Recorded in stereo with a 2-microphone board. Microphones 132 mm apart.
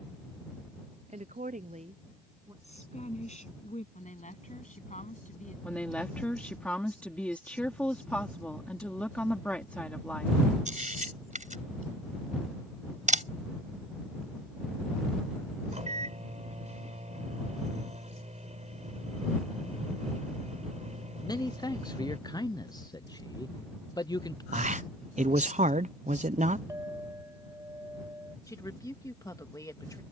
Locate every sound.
1.1 s a woman speaking: 55° right (ahead or behind); by 2.5 s 30° right (ahead or behind)
2.6 s a woman speaking: 60° left (ahead or behind)
4.0 s a woman speaking: 65° left (ahead or behind)
5.7 s a woman speaking: 10° left (ahead or behind)
10.7 s a camera shutter: 70° right (ahead or behind)
15.7 s a microwave: 60° right (ahead or behind)
21.2 s a man speaking: 30° left (ahead or behind)
24.5 s a man speaking: 65° right (ahead or behind)
26.7 s a clink: 20° right (ahead or behind)
28.5 s a woman speaking: 25° left (ahead or behind)